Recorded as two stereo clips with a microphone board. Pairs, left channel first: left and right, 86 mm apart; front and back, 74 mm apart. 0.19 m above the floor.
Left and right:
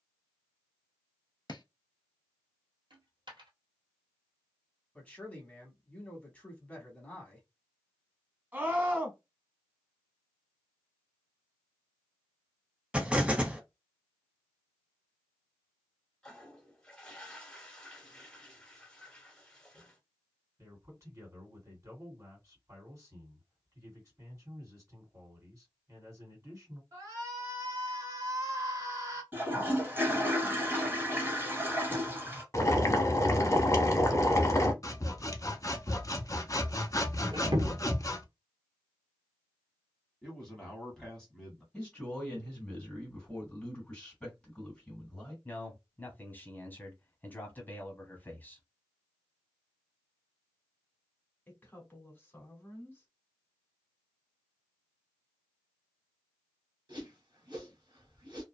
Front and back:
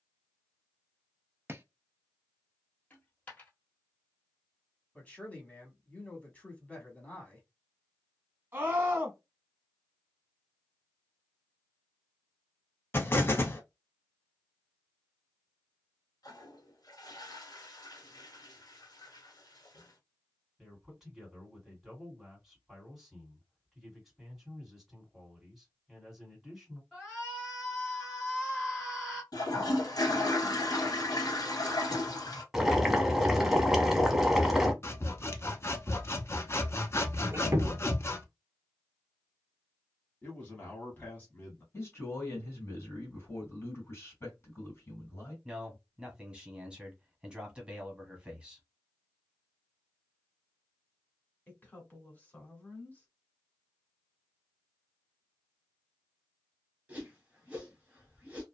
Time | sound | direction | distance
1.5 | chopping | 125° left | 0.6 m
2.9 | a dropped coin | 65° right | 1.3 m
5.0 | a man speaking | 40° left | 1.0 m
8.5 | a scream | 145° right | 1.2 m
12.9 | an explosion | 25° right | 0.6 m
16.2 | a toilet flushing | 10° left | 1.2 m
20.6 | a man speaking | 95° right | 2 m
26.9 | a shout | 95° right | 1.9 m
29.3 | a toilet flushing | 25° right | 1.2 m
32.5 | boiling | 100° left | 0.7 m
34.8 | sawing | 45° left | 0.6 m
37.2 | a squeak | 125° right | 0.6 m
40.2 | a man speaking | 15° left | 1.2 m
41.7 | a man speaking | 15° left | 2.0 m
45.5 | a man speaking | 125° left | 1.1 m
51.5 | a woman speaking | 45° left | 1.3 m
56.9 | a whoosh | 110° right | 1.4 m